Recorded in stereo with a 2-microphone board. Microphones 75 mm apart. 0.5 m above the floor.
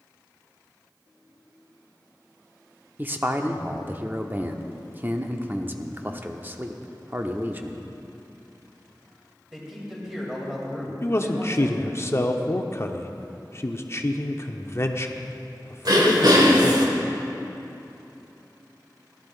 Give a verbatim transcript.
He spied in hall the hero band, kin and clansmen clustered asleep, hardy legion. They peeped and peered all about the room. He wasn't cheating himself or Cuddy. She was cheating convention.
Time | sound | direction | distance
3.0 | a man speaking | 25° right (ahead or behind) | 0.7 m
9.5 | a man speaking | 5° right (ahead or behind) | 3 m
11.0 | a man speaking | 35° left (ahead or behind) | 0.8 m
15.8 | throat clearing | 60° right (ahead or behind) | 1.6 m